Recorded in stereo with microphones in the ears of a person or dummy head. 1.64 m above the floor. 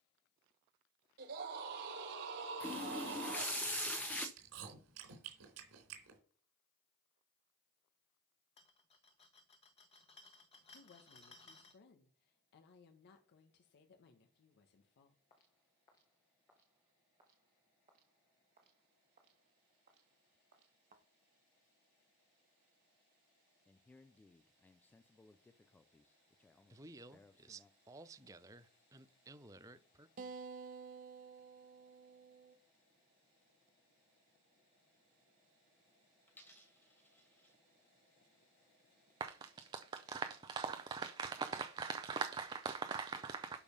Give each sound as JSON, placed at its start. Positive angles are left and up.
{"t": 1.2, "sound": "a scream", "side_deg": -55, "distance_m": 7.0}
{"t": 2.6, "sound": "a running tap", "side_deg": 5, "distance_m": 0.8}
{"t": 4.4, "sound": "chewing", "side_deg": -65, "distance_m": 3.5}
{"t": 8.6, "sound": "a rattle", "side_deg": 30, "distance_m": 1.2}
{"t": 10.7, "sound": "a woman speaking", "side_deg": 60, "distance_m": 1.5}
{"t": 15.3, "sound": "footsteps", "side_deg": 25, "distance_m": 1.7}
{"t": 20.9, "sound": "a thud", "side_deg": -25, "distance_m": 1.0}
{"t": 23.6, "sound": "a man speaking", "side_deg": 10, "distance_m": 0.7}
{"t": 26.7, "sound": "a man speaking", "side_deg": -15, "distance_m": 0.6}
{"t": 30.2, "sound": "a guitar", "side_deg": -40, "distance_m": 1.3}
{"t": 36.3, "sound": "a dropped coin", "side_deg": 15, "distance_m": 3.0}
{"t": 39.2, "sound": "a clap", "side_deg": -15, "distance_m": 0.6}